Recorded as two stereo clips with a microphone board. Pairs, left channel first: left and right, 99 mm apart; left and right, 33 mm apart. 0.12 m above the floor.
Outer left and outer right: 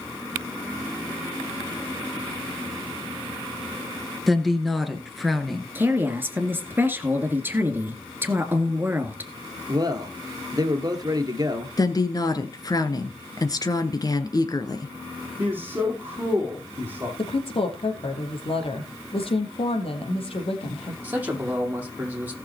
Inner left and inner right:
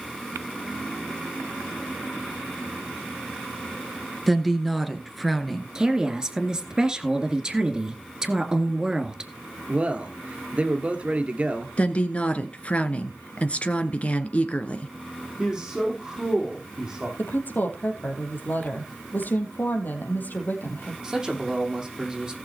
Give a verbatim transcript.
Dundee nodded, frowning. Carry us from this threshold of eternity to our own world. Well, they were both ready to go. Dundee nodded, frowning, and Strawn began eagerly. He is so cruel, he thought. The principal purport of his letter was to inform them that Mister Wickham had... Such a blow must produce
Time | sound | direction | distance
4.3 | a woman speaking | centre (ahead or behind) | 1.9 m
5.8 | a woman speaking | 20° right (ahead or behind) | 2 m
9.7 | a man speaking | 40° right (ahead or behind) | 1.8 m
11.8 | a woman speaking | 40° left (ahead or behind) | 1.5 m
15.4 | a man speaking | 20° right (ahead or behind) | 5 m
17.2 | a woman speaking | 70° left (ahead or behind) | 4 m
21.0 | a man speaking | 20° right (ahead or behind) | 5.5 m